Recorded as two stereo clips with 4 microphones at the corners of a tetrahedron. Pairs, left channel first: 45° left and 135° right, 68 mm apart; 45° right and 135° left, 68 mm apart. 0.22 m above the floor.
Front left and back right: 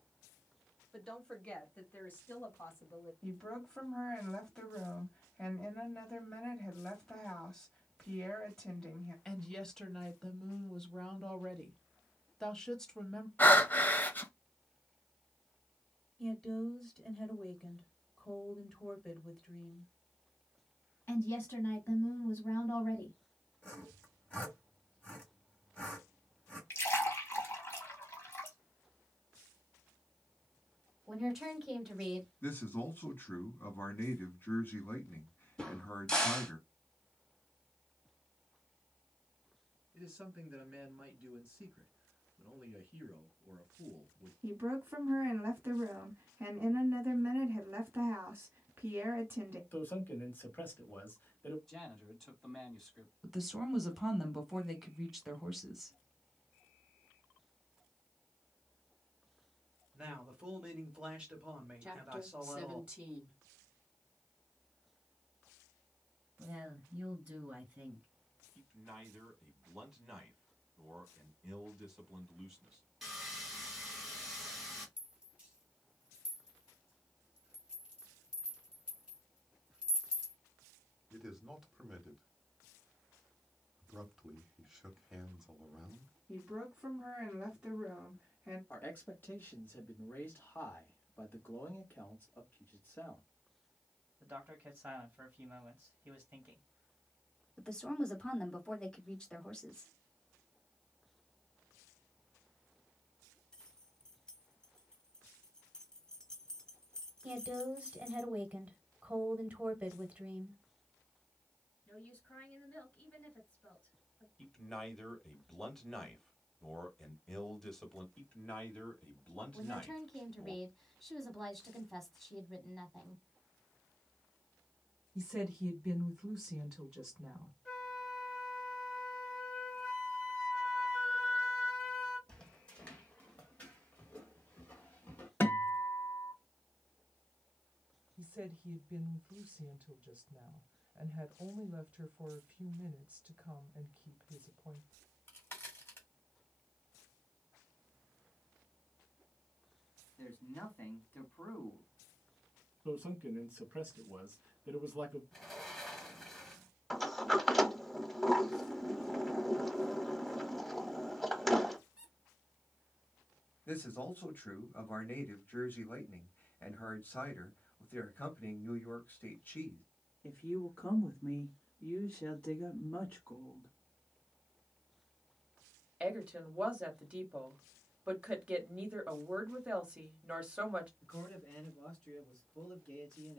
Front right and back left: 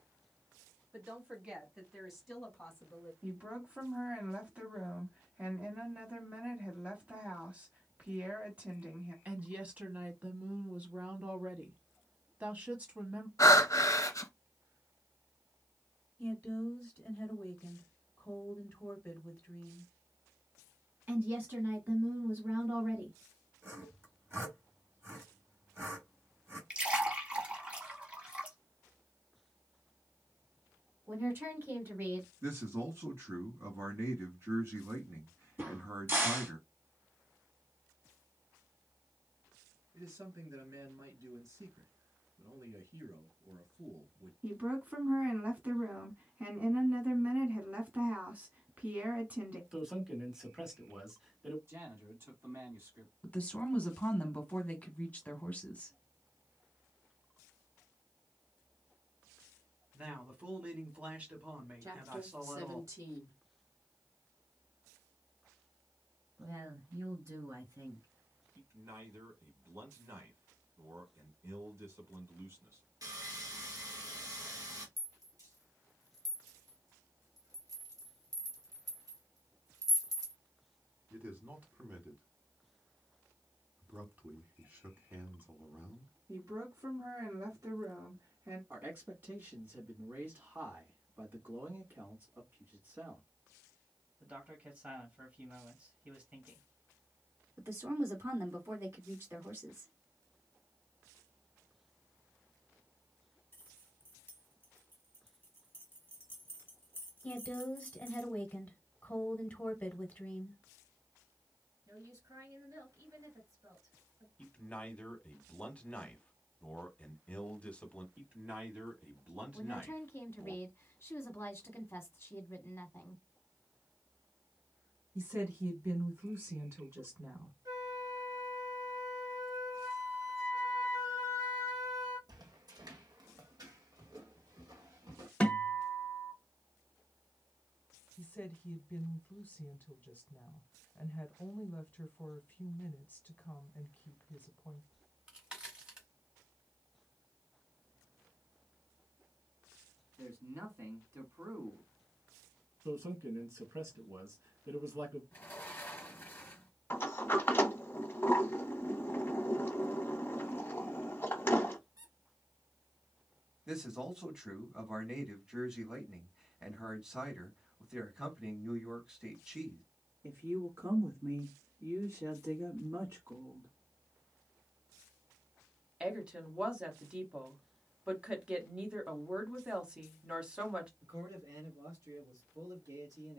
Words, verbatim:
But don't forget that there is still a possibility. He broke from her and left the room, and in another minute had left the house, Pierre attending him. And yesternight the moon was round already. Thou shouldst remember. He had dozed and had awakened, cold and torpid with dream. And yesternight the moon was round already. When her turn came to read, this is also true of our native Jersey lightning and hard cider. It is something that a man might do in secret, but only a hero or a fool would. He broke from her and left the room, and in another minute had left the house, Pierre attending. So sunken and suppressed it was that a janitor took the manuscript. But the storm was upon them before they could reach their horses. Now the full meaning flashed upon me, Chapter and I saw seventeen. It all. Well, you'll do, I think. Keep neither a blunt knife nor an ill-disciplined looseness. It is not permitted. Abruptly, he shook hands all around. He broke from her and left the room, and our expectations had been raised high by the glowing accounts of Puget Sound. The doctor kept silent for a few moments. He was thinking. But the storm was upon them before they could reach their horses. He had dozed and had awakened, cold and torpid with dream. No use crying in the milk, even if it's spilt. Keep neither a blunt knife nor an ill-disciplined. Keep neither a blunt when knife. When her turn came to read, she was obliged to confess that she had written nothing. He said he had been with Lucy until just now. He said he had been with Lucy until just now, and had only left her for a few minutes to come and keep his appointment. There's nothing to prove. So sunken and suppressed it was, that it was like a... This is also true of our native Jersey lightning and hard cider with their accompanying New York State cheese. If you will come with me, you shall dig up much gold. Egerton was at the depot, but could get neither a word with Elsie, nor so much. The court of Anne of Austria was full of gaiety and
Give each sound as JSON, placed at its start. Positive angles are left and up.
{"t": 0.9, "sound": "a woman speaking", "azimuth_deg": 125, "distance_m": 1.2}
{"t": 3.2, "sound": "a woman speaking", "azimuth_deg": 115, "distance_m": 1.5}
{"t": 9.2, "sound": "a woman speaking", "azimuth_deg": 115, "distance_m": 1.0}
{"t": 13.4, "sound": "breathing", "azimuth_deg": -15, "distance_m": 0.6}
{"t": 16.2, "sound": "a woman speaking", "azimuth_deg": -30, "distance_m": 1.0}
{"t": 21.1, "sound": "a woman speaking", "azimuth_deg": 85, "distance_m": 1.4}
{"t": 23.6, "sound": "sawing", "azimuth_deg": 110, "distance_m": 2.0}
{"t": 26.7, "sound": "a splash", "azimuth_deg": 75, "distance_m": 1.3}
{"t": 31.1, "sound": "a woman speaking", "azimuth_deg": 145, "distance_m": 1.8}
{"t": 32.4, "sound": "a man speaking", "azimuth_deg": 100, "distance_m": 2.0}
{"t": 35.6, "sound": "a crack", "azimuth_deg": 110, "distance_m": 1.4}
{"t": 39.9, "sound": "a man speaking", "azimuth_deg": 155, "distance_m": 2.5}
{"t": 44.4, "sound": "a woman speaking", "azimuth_deg": -170, "distance_m": 1.4}
{"t": 49.7, "sound": "a man speaking", "azimuth_deg": 65, "distance_m": 1.4}
{"t": 51.7, "sound": "a man speaking", "azimuth_deg": 130, "distance_m": 1.9}
{"t": 53.2, "sound": "a woman speaking", "azimuth_deg": -55, "distance_m": 1.4}
{"t": 59.9, "sound": "a man speaking", "azimuth_deg": 170, "distance_m": 1.3}
{"t": 61.8, "sound": "a woman speaking", "azimuth_deg": 150, "distance_m": 2.5}
{"t": 66.4, "sound": "a woman speaking", "azimuth_deg": 160, "distance_m": 2.5}
{"t": 68.5, "sound": "a man speaking", "azimuth_deg": 145, "distance_m": 1.9}
{"t": 73.0, "sound": "sawing", "azimuth_deg": 140, "distance_m": 1.9}
{"t": 75.0, "sound": "a rattle", "azimuth_deg": 150, "distance_m": 2.0}
{"t": 81.1, "sound": "a man speaking", "azimuth_deg": 150, "distance_m": 1.2}
{"t": 86.3, "sound": "a woman speaking", "azimuth_deg": 150, "distance_m": 2.0}
{"t": 88.7, "sound": "a man speaking", "azimuth_deg": 90, "distance_m": 1.3}
{"t": 94.2, "sound": "a man speaking", "azimuth_deg": 175, "distance_m": 1.6}
{"t": 97.6, "sound": "a woman speaking", "azimuth_deg": 115, "distance_m": 1.8}
{"t": 103.5, "sound": "keys jangling", "azimuth_deg": -25, "distance_m": 0.9}
{"t": 107.2, "sound": "a woman speaking", "azimuth_deg": -90, "distance_m": 1.1}
{"t": 111.9, "sound": "a woman speaking", "azimuth_deg": 115, "distance_m": 2.5}
{"t": 114.4, "sound": "a man speaking", "azimuth_deg": -30, "distance_m": 1.0}
{"t": 118.2, "sound": "a man speaking", "azimuth_deg": 95, "distance_m": 1.4}
{"t": 119.5, "sound": "a woman speaking", "azimuth_deg": -45, "distance_m": 1.1}
{"t": 125.2, "sound": "a woman speaking", "azimuth_deg": 145, "distance_m": 1.8}
{"t": 127.7, "sound": "a flute", "azimuth_deg": 130, "distance_m": 2.5}
{"t": 132.3, "sound": "footsteps", "azimuth_deg": 120, "distance_m": 0.8}
{"t": 135.4, "sound": "a guitar", "azimuth_deg": 15, "distance_m": 0.8}
{"t": 138.2, "sound": "a woman speaking", "azimuth_deg": -85, "distance_m": 1.1}
{"t": 144.9, "sound": "a crack", "azimuth_deg": 65, "distance_m": 1.9}
{"t": 150.2, "sound": "a man speaking", "azimuth_deg": 100, "distance_m": 1.5}
{"t": 152.8, "sound": "a man speaking", "azimuth_deg": 165, "distance_m": 1.7}
{"t": 155.3, "sound": "a sliding door", "azimuth_deg": -35, "distance_m": 1.1}
{"t": 156.9, "sound": "a sliding door", "azimuth_deg": -40, "distance_m": 0.6}
{"t": 162.0, "sound": "a squeak", "azimuth_deg": 150, "distance_m": 1.2}
{"t": 163.7, "sound": "a man speaking", "azimuth_deg": 65, "distance_m": 1.2}
{"t": 170.2, "sound": "a woman speaking", "azimuth_deg": 110, "distance_m": 1.6}
{"t": 176.0, "sound": "a woman speaking", "azimuth_deg": -175, "distance_m": 1.1}
{"t": 181.0, "sound": "a man speaking", "azimuth_deg": 120, "distance_m": 2.5}